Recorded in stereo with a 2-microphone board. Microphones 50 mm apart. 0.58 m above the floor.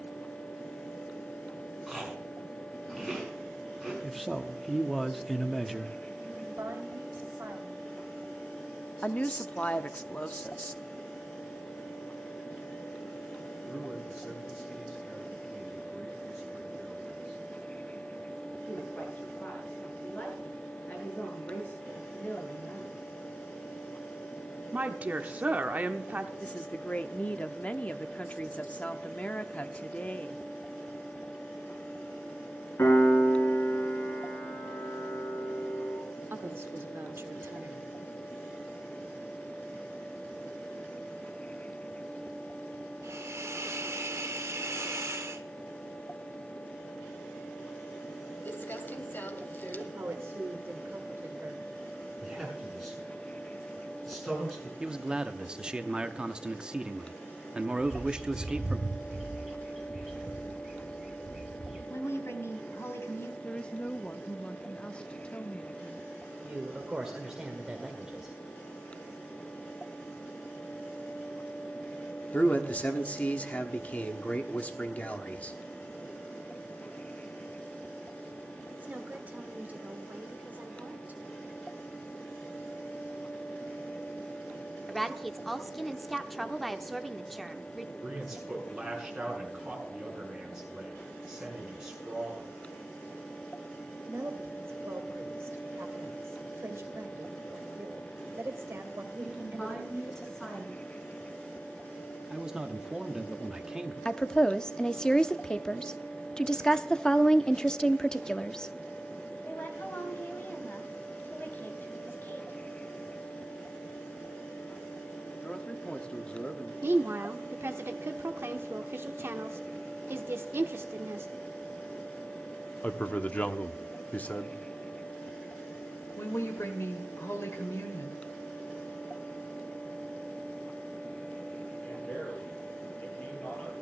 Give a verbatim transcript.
If so, he was, in a measure, a new supply of explosives. Ruined seven states have made a great whisper buildings. He was quite surprised how politely at his own graceful, familiar manner. My dear sir, I am... In fact, this is the great need of many of the countries of South America today. Athos was about to retire. Disgusting sound of food. How it soothed and comforted her. You have to listen. Stomachs. He was glad of this, as she admired Coniston exceedingly, and moreover wished to escape from him. When will you bring me Polycommune? There is no one whom I can ask to tell me of him. You, of course, understand the dead languages. Through it, the seven seas have become great whispering galleries. It's no good telling me to go away because I won't. Eradicates all skin and scalp trouble by absorbing the germ. Brienne's foot lashed out and caught the other man's leg, sending him sprawling. Melbourne's well bruised, Catholics, French gravity, and rule. Let it stand what we can bind me to silence. I was not informed of it when I came. I propose, in a series of papers, to discuss the following interesting particulars. They went along gaily enough till they came to this cave. There are three points to observe. And... Meanwhile, the President could proclaim through official channels his disinterestedness. I prefer the jungle, he said. When will you bring me Holy Communion?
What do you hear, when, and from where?
1.9 s chewing: 5° left (ahead or behind), 7.5 m
4.0 s a man speaking: centre (ahead or behind), 1.1 m
6.2 s a woman speaking: 60° right (ahead or behind), 3 m
9.0 s a woman speaking: 30° left (ahead or behind), 0.7 m
13.7 s a man speaking: 5° left (ahead or behind), 2 m
18.7 s a woman speaking: 35° left (ahead or behind), 7.5 m
24.7 s a woman speaking: 35° right (ahead or behind), 1.0 m
26.4 s a woman speaking: 30° left (ahead or behind), 0.9 m
32.8 s a piano: 60° left (ahead or behind), 6 m
36.3 s a woman speaking: 55° right (ahead or behind), 1.3 m
43.0 s a hiss: 70° right (ahead or behind), 0.9 m
48.5 s crumpling: 45° left (ahead or behind), 1.9 m
49.9 s a woman speaking: 55° right (ahead or behind), 1.7 m
52.2 s a man speaking: centre (ahead or behind), 6.5 m
54.8 s a man speaking: 20° right (ahead or behind), 0.6 m
57.8 s a bird: centre (ahead or behind), 4.5 m
61.9 s a woman speaking: 60° left (ahead or behind), 4 m
63.4 s a woman speaking: 20° left (ahead or behind), 0.6 m
66.4 s a man speaking: 10° right (ahead or behind), 1.9 m
72.3 s a man speaking: 30° left (ahead or behind), 1.4 m
78.7 s a woman speaking: 35° right (ahead or behind), 1.8 m
84.9 s a woman speaking: centre (ahead or behind), 1.0 m
88.0 s a man speaking: 10° right (ahead or behind), 6.5 m
94.1 s a woman speaking: 60° right (ahead or behind), 2.5 m
99.2 s a woman speaking: 10° left (ahead or behind), 6.5 m
102.3 s a man speaking: 15° right (ahead or behind), 0.9 m
104.0 s a woman speaking: 15° left (ahead or behind), 0.6 m
109.4 s a woman speaking: 45° left (ahead or behind), 3.5 m
115.4 s a man speaking: 20° left (ahead or behind), 1.3 m
116.8 s a woman speaking: 55° right (ahead or behind), 1.3 m
122.8 s a man speaking: 30° left (ahead or behind), 0.8 m
126.2 s a woman speaking: 65° left (ahead or behind), 1.8 m
131.8 s a man speaking: 30° left (ahead or behind), 9.5 m